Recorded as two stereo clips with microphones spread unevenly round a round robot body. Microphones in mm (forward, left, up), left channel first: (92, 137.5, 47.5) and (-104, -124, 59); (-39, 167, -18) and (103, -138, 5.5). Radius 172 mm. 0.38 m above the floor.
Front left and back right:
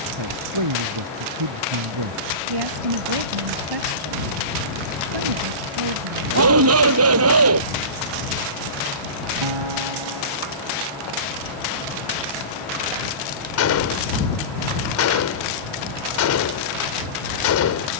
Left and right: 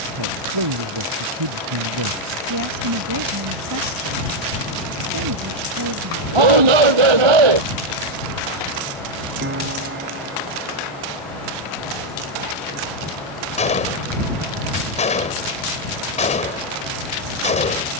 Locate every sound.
0.2 s a man speaking: 95° right
2.5 s a woman speaking: 110° right
6.3 s a shout: 80° right
9.4 s a piano: 125° right
13.6 s a gunshot: 55° left